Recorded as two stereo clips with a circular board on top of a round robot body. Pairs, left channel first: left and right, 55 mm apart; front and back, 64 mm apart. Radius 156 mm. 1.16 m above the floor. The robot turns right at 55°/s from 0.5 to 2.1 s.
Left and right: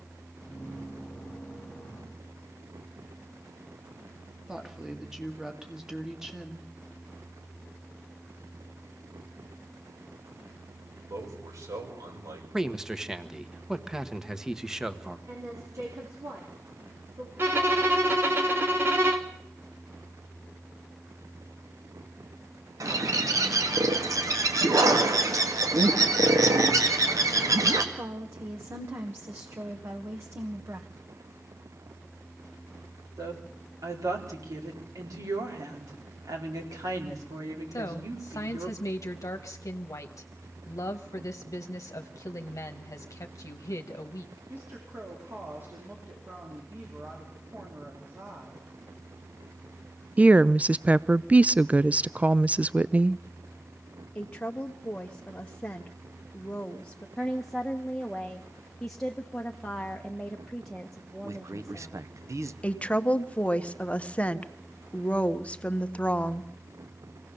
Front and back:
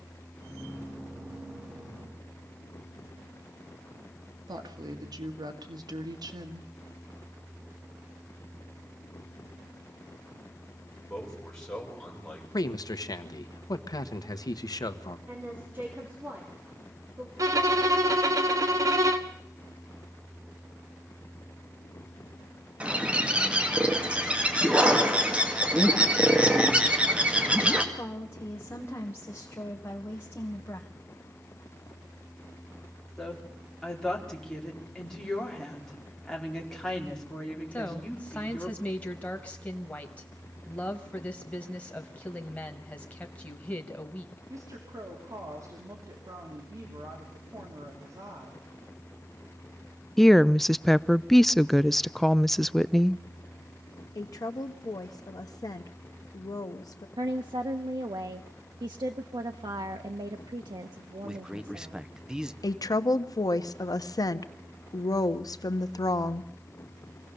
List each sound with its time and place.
4.5 s a woman speaking: 170° right, 1.8 m
11.1 s a man speaking: 80° right, 6 m
12.5 s a man speaking: 10° right, 1.5 m
15.3 s a woman speaking: 120° right, 3.5 m
17.4 s a violin: 140° right, 1.1 m
22.8 s a bird: 105° right, 1.9 m
27.9 s a woman speaking: 50° right, 1.6 m
33.2 s a woman speaking: 80° right, 4 m
37.7 s a woman speaking: 70° left, 1.1 m
44.5 s a woman speaking: 145° right, 3 m
50.2 s a woman speaking: 85° right, 0.5 m
54.1 s a woman speaking: 25° left, 1.0 m
57.2 s a woman speaking: 170° left, 0.8 m
61.2 s a man speaking: 100° right, 1.1 m
62.6 s a woman speaking: 25° left, 1.1 m